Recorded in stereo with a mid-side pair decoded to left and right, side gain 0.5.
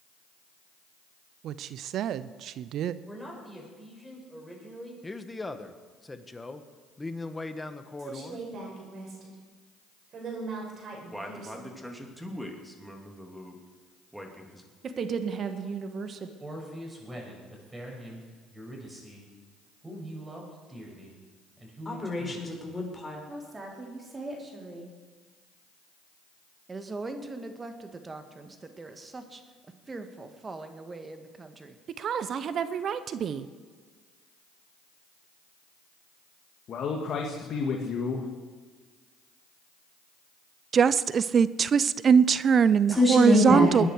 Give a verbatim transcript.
What she said, she did. Were not the Ephesians originally... Here's the other, said Joe, leading the way down the corridor. Fish lay back and rested. Her little mouth tightened. Why divide the treasure two ways, murmured the Lube, wiping his... If they didn't have the university. Orpheus wedded the fair nymph Eurydice, whom he loved dearly, and who... Operations at the woodpile. How sadly you say it, Cherie. It is owing to a neglect of the doctrines that there is such a fearful falling away in the country. Because I have every right to be. Well, Christ be with you. Just as they twist and turn in the so horizontal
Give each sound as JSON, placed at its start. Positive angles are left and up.
{"t": 1.4, "sound": "a woman speaking", "azimuth_deg": -65, "distance_m": 0.6}
{"t": 3.0, "sound": "a man speaking", "azimuth_deg": -5, "distance_m": 6.0}
{"t": 5.0, "sound": "a man speaking", "azimuth_deg": 15, "distance_m": 1.3}
{"t": 8.0, "sound": "a woman speaking", "azimuth_deg": -55, "distance_m": 6.0}
{"t": 11.1, "sound": "a man speaking", "azimuth_deg": -5, "distance_m": 2.5}
{"t": 14.8, "sound": "a woman speaking", "azimuth_deg": -50, "distance_m": 1.3}
{"t": 16.4, "sound": "a man speaking", "azimuth_deg": -20, "distance_m": 6.5}
{"t": 21.9, "sound": "a woman speaking", "azimuth_deg": 20, "distance_m": 5.0}
{"t": 23.3, "sound": "a woman speaking", "azimuth_deg": -25, "distance_m": 3.5}
{"t": 26.7, "sound": "a woman speaking", "azimuth_deg": -25, "distance_m": 1.7}
{"t": 31.9, "sound": "a woman speaking", "azimuth_deg": -55, "distance_m": 0.8}
{"t": 36.7, "sound": "a man speaking", "azimuth_deg": 55, "distance_m": 1.8}
{"t": 40.7, "sound": "a woman speaking", "azimuth_deg": -45, "distance_m": 0.5}
{"t": 42.9, "sound": "a woman speaking", "azimuth_deg": -10, "distance_m": 8.5}